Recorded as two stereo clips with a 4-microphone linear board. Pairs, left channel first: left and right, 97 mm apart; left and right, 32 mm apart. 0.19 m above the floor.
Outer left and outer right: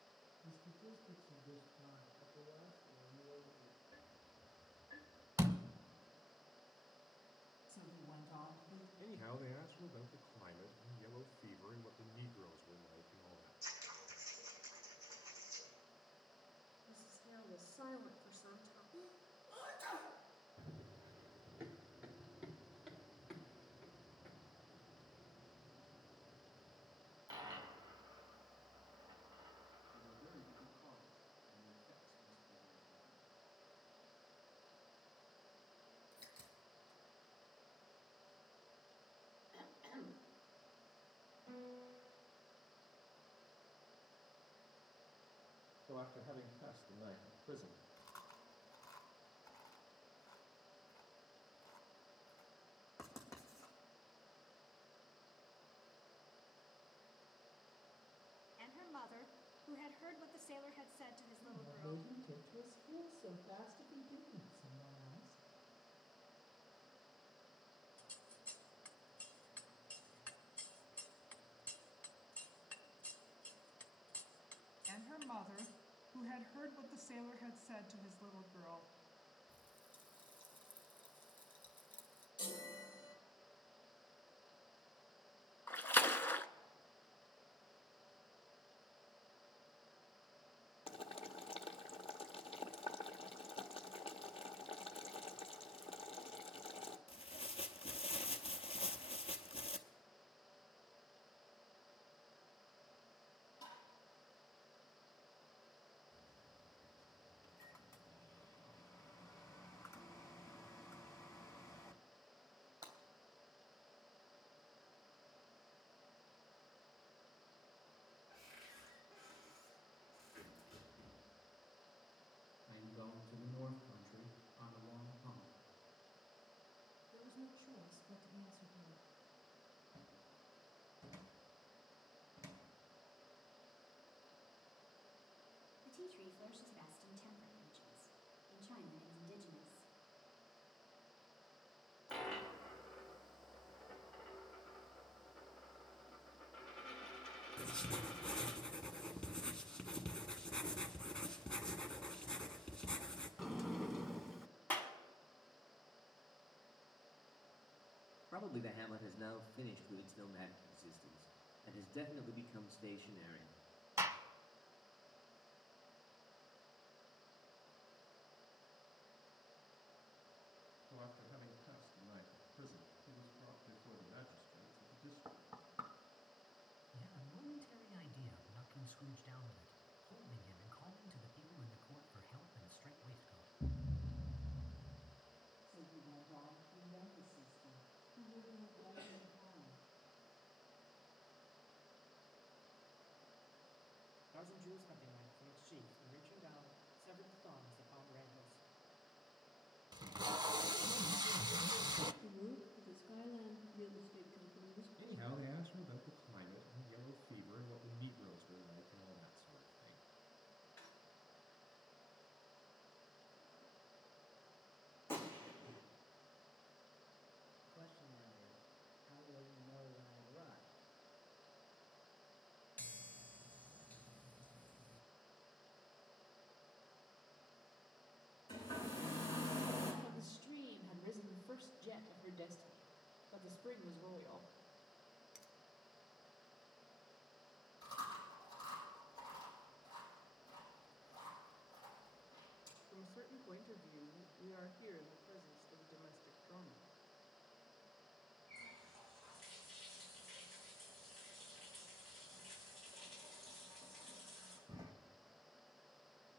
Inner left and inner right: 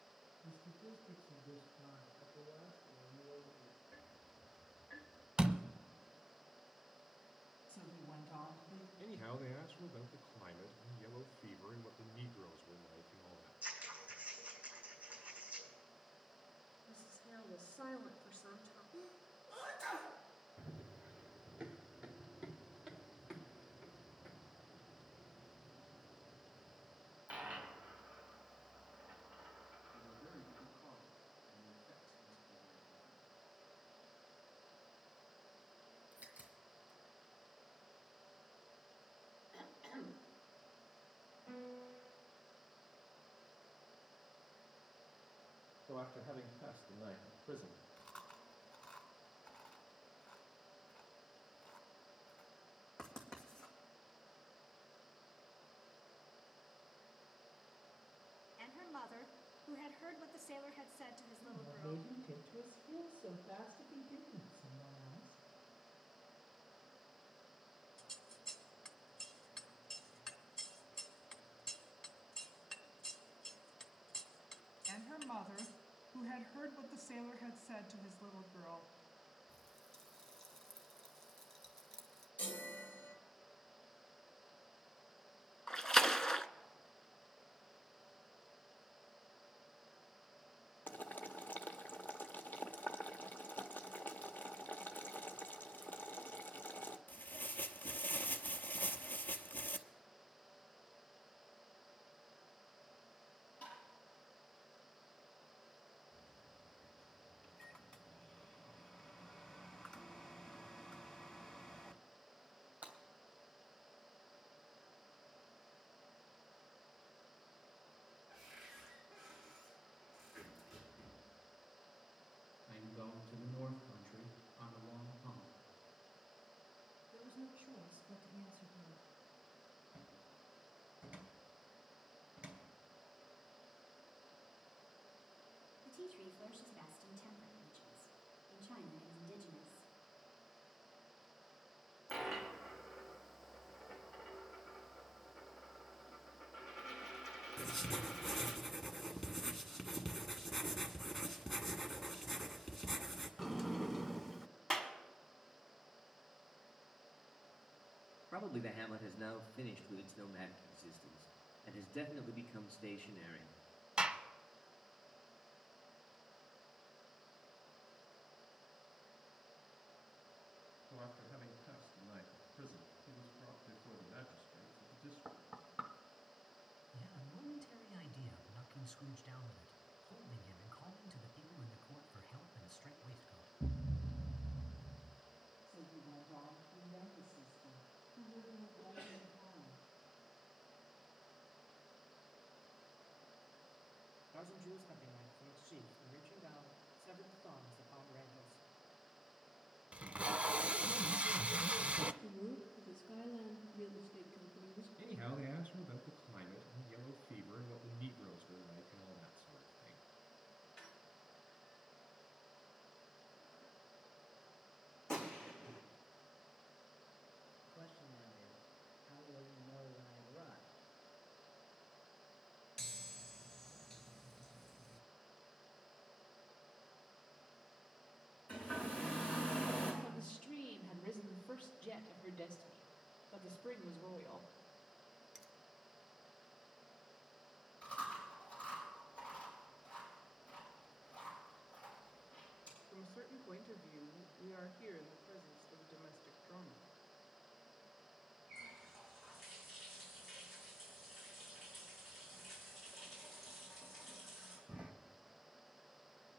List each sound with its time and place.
0.4 s a man speaking: 35° right (ahead or behind), 8 m
2.2 s a man speaking: 40° right (ahead or behind), 7.5 m
3.9 s ticking: 50° left (ahead or behind), 2.5 m
5.4 s a door slam: 30° right (ahead or behind), 0.9 m
7.7 s a woman speaking: 50° left (ahead or behind), 4 m
9.0 s a man speaking: 30° left (ahead or behind), 1.3 m
13.6 s scissors: 35° right (ahead or behind), 5.5 m
16.9 s a woman speaking: 35° left (ahead or behind), 3 m
18.9 s a sneeze: 20° left (ahead or behind), 6.5 m
20.6 s running footsteps: 50° right (ahead or behind), 1.5 m; by 27.2 s 15° left (ahead or behind), 5.5 m
27.3 s a dropped coin: 40° right (ahead or behind), 3.5 m
29.9 s a man speaking: 15° left (ahead or behind), 7.5 m
36.1 s a crack: 45° right (ahead or behind), 3.5 m
39.5 s a cough: 10° right (ahead or behind), 1.2 m
41.5 s a piano: 30° right (ahead or behind), 6 m
45.9 s a man speaking: 50° right (ahead or behind), 4.5 m
48.0 s chewing: 35° left (ahead or behind), 1.2 m
53.0 s writing: 30° left (ahead or behind), 2.5 m
58.6 s a woman speaking: 5° left (ahead or behind), 1.3 m
61.4 s a woman speaking: 45° right (ahead or behind), 7.5 m
68.0 s scissors: 15° left (ahead or behind), 0.9 m
74.9 s a woman speaking: 5° right (ahead or behind), 1.2 m
79.5 s a pop: 20° left (ahead or behind), 1.2 m
82.4 s a chime: 50° left (ahead or behind), 2 m
85.7 s a splash: 20° left (ahead or behind), 0.6 m
90.9 s boiling: 80° left, 0.9 m
97.1 s tearing paper: 85° left, 0.8 m
103.6 s tapping: 50° left (ahead or behind), 7 m
106.1 s a microwave: 25° left (ahead or behind), 1.0 m
112.8 s breaking glass: 40° right (ahead or behind), 2.5 m
118.3 s a cupboard door: centre (ahead or behind), 5.5 m
122.7 s a man speaking: 40° left (ahead or behind), 3.5 m
127.1 s a woman speaking: 40° right (ahead or behind), 4 m
129.9 s a cupboard door: 35° right (ahead or behind), 2.5 m
135.8 s a woman speaking: centre (ahead or behind), 4.5 m
142.1 s a dropped coin: 5° left (ahead or behind), 2.0 m
147.6 s writing: 5° left (ahead or behind), 1.3 m
153.4 s a sliding door: centre (ahead or behind), 0.7 m
154.7 s a clap: 20° left (ahead or behind), 1.6 m
158.3 s a man speaking: 30° left (ahead or behind), 2 m
164.0 s a gunshot: 25° right (ahead or behind), 0.9 m
170.9 s a man speaking: 35° right (ahead or behind), 3 m
175.2 s knocking: 25° right (ahead or behind), 1.0 m
176.9 s a man speaking: 15° left (ahead or behind), 1.1 m
183.6 s a thud: 35° left (ahead or behind), 1.0 m
185.7 s a woman speaking: 25° left (ahead or behind), 4.5 m
188.8 s a sneeze: 25° left (ahead or behind), 7 m
194.3 s a man speaking: centre (ahead or behind), 3 m
199.9 s tape being pulled: 45° right (ahead or behind), 0.5 m
202.2 s a woman speaking: 20° left (ahead or behind), 3.5 m
205.0 s a man speaking: 40° right (ahead or behind), 2.5 m
210.8 s a squeak: 25° left (ahead or behind), 3 m
215.1 s a gunshot: 20° left (ahead or behind), 5 m
217.6 s a man speaking: 20° right (ahead or behind), 3 m
222.8 s a chime: 15° left (ahead or behind), 0.6 m
228.5 s a hair dryer: 50° left (ahead or behind), 6 m
230.0 s a woman speaking: 35° left (ahead or behind), 3.5 m
235.3 s a finger snap: 5° right (ahead or behind), 1.3 m
237.8 s chewing: 40° left (ahead or behind), 7 m
242.9 s a woman speaking: 35° left (ahead or behind), 1.2 m
248.5 s a running tap: 5° left (ahead or behind), 7.5 m
254.7 s a door slam: 35° right (ahead or behind), 6.5 m